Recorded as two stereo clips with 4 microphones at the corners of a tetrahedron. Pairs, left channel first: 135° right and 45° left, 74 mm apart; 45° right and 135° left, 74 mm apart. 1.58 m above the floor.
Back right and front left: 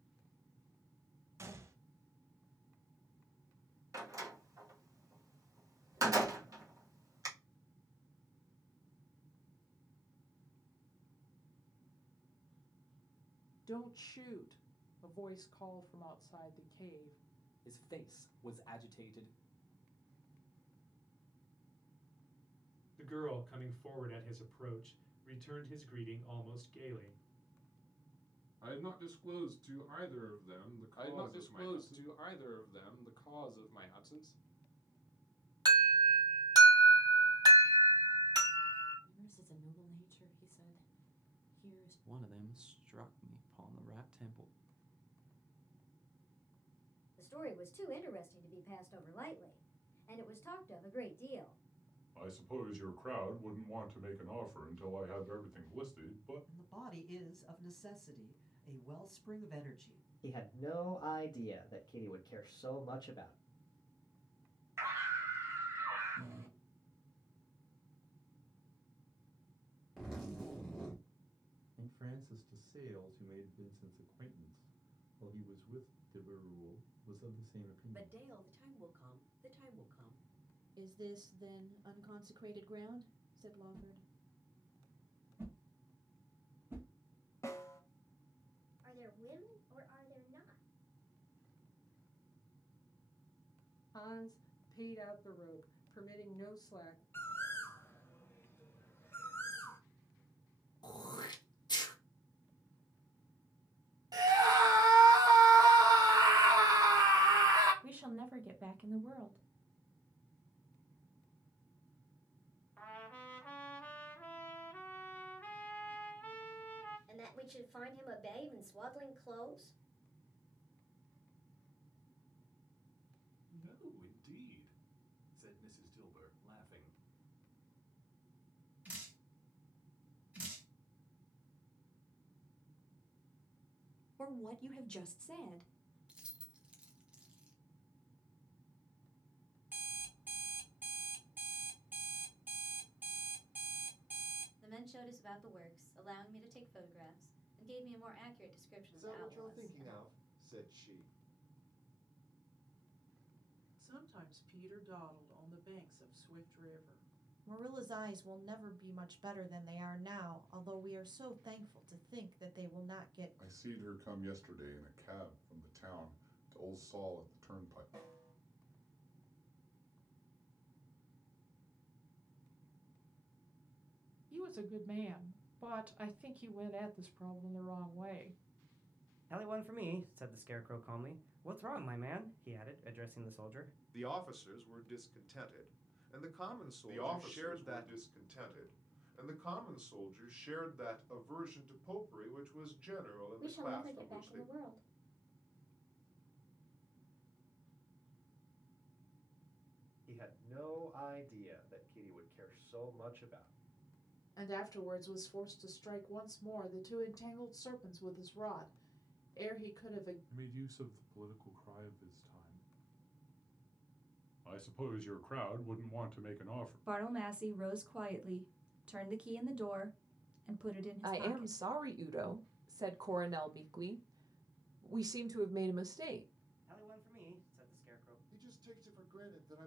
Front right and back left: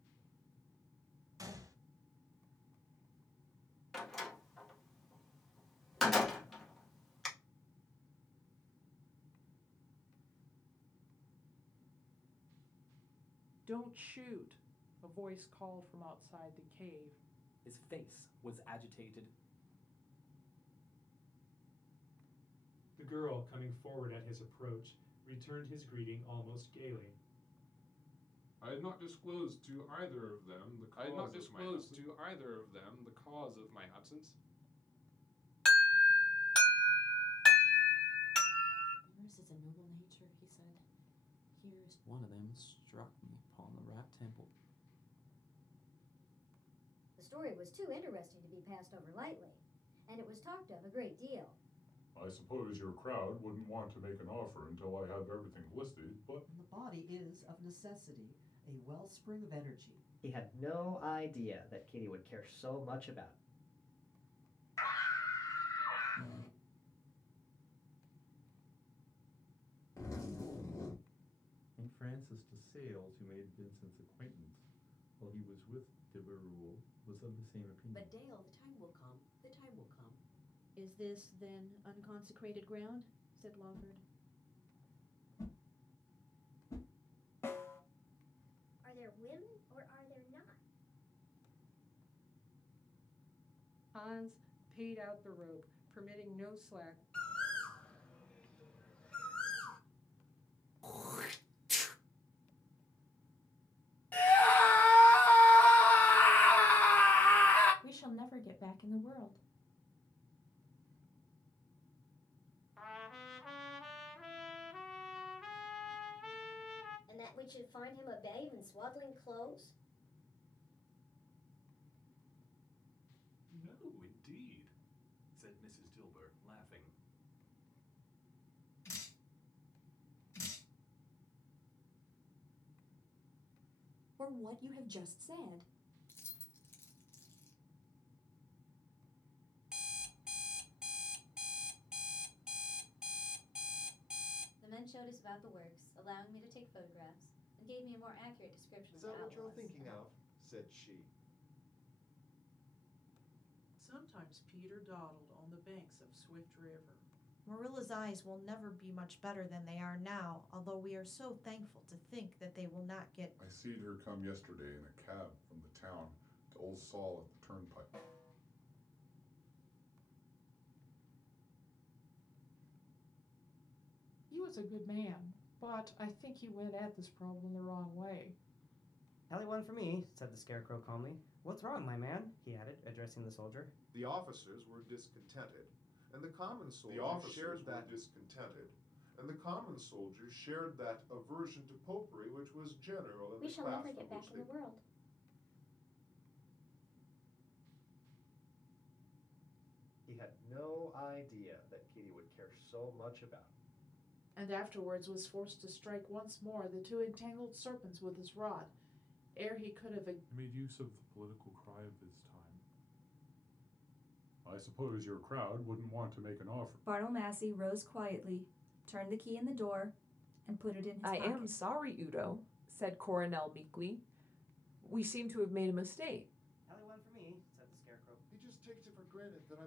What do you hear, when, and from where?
1.4 s a gunshot: 95° left, 0.5 m
3.9 s a door slam: 45° left, 1.2 m
13.7 s a woman speaking: 155° right, 0.7 m
17.6 s a man speaking: 110° right, 0.9 m
23.0 s a man speaking: 50° right, 1.6 m
28.6 s a man speaking: 35° left, 1.9 m
31.0 s a man speaking: 145° right, 0.7 m
35.6 s an alarm: 35° left, 1.9 m
39.1 s a woman speaking: 80° right, 1.0 m
42.0 s a man speaking: 30° right, 0.5 m
47.2 s a woman speaking: 170° left, 0.8 m
52.1 s a man speaking: 35° right, 1.5 m
56.5 s a man speaking: 140° left, 1.1 m
60.2 s a man speaking: 120° right, 0.7 m
64.8 s a scream: 5° right, 1.0 m
70.0 s a zipper: 45° right, 1.6 m
71.8 s a man speaking: 25° left, 0.9 m
77.9 s a woman speaking: 15° right, 1.2 m
80.8 s a woman speaking: 60° left, 0.8 m
83.7 s a whoosh: 10° right, 1.2 m
87.4 s a snare drum: 95° right, 0.7 m
88.8 s a woman speaking: 10° left, 1.2 m
93.9 s a woman speaking: 145° right, 0.7 m
97.1 s a bird: 115° right, 0.5 m
100.8 s throat clearing: 135° right, 0.6 m
104.1 s a scream: 25° left, 1.2 m
107.8 s a woman speaking: 20° right, 0.9 m
112.8 s a trumpet: 140° right, 0.6 m
117.1 s a woman speaking: 40° right, 1.5 m
123.5 s a man speaking: 40° left, 1.4 m
128.8 s dripping: 15° right, 1.9 m
134.2 s a woman speaking: 150° left, 0.8 m
136.1 s keys jangling: 20° right, 0.7 m
139.7 s an alarm clock: 70° left, 0.8 m
144.6 s a woman speaking: 45° right, 1.3 m
148.9 s a man speaking: 35° left, 1.3 m
153.8 s a woman speaking: 50° left, 1.4 m
157.5 s a woman speaking: 40° left, 0.7 m
163.4 s a man speaking: 90° left, 1.2 m
167.9 s a snare drum: 25° left, 1.9 m
174.3 s a woman speaking: 25° right, 0.8 m
179.3 s a man speaking: 20° right, 0.7 m
183.9 s a man speaking: 135° left, 0.8 m
186.9 s a man speaking: 120° left, 1.2 m
193.4 s a woman speaking: 30° left, 1.6 m
200.1 s a man speaking: 15° right, 1.2 m
204.4 s a woman speaking: 160° right, 0.9 m
210.3 s a man speaking: 80° left, 0.8 m
214.4 s a man speaking: 150° left, 0.6 m
216.9 s a woman speaking: 105° left, 0.5 m
221.0 s a woman speaking: 75° left, 0.6 m
226.7 s a man speaking: 105° left, 1.4 m
228.3 s a man speaking: 65° left, 1.0 m